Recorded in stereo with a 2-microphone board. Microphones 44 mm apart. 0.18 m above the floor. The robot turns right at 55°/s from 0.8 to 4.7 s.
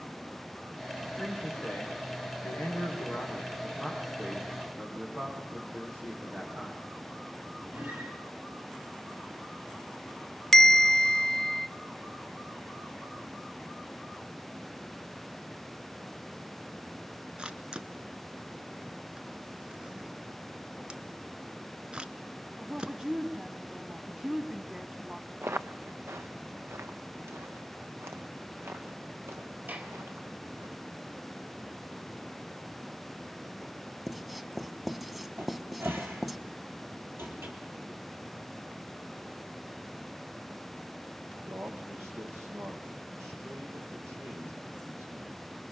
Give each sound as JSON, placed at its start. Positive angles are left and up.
{"t": 1.1, "sound": "a man speaking", "azimuth_deg": 25, "distance_m": 9.5}
{"t": 7.7, "sound": "a guitar", "side_deg": -50, "distance_m": 5.5}
{"t": 10.5, "sound": "a bell", "side_deg": 10, "distance_m": 0.6}
{"t": 17.4, "sound": "a camera shutter", "side_deg": -25, "distance_m": 0.8}
{"t": 22.6, "sound": "a woman speaking", "side_deg": -20, "distance_m": 1.5}
{"t": 25.4, "sound": "footsteps", "side_deg": -70, "distance_m": 0.8}
{"t": 29.7, "sound": "a gunshot", "side_deg": -50, "distance_m": 2.5}
{"t": 34.1, "sound": "writing", "side_deg": -5, "distance_m": 0.7}
{"t": 35.4, "sound": "a cupboard door", "side_deg": -65, "distance_m": 3.0}
{"t": 41.3, "sound": "a man speaking", "side_deg": -70, "distance_m": 6.0}